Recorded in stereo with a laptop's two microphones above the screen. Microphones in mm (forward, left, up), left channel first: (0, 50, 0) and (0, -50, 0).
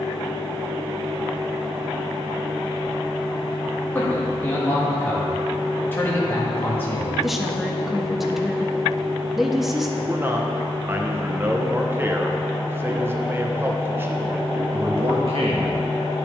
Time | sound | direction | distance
3.9 | a man speaking | 20° left (ahead or behind) | 1.5 m
7.2 | a woman speaking | 5° right (ahead or behind) | 1.0 m
10.0 | a man speaking | 20° right (ahead or behind) | 0.8 m
14.7 | a man speaking | 70° right (ahead or behind) | 1.6 m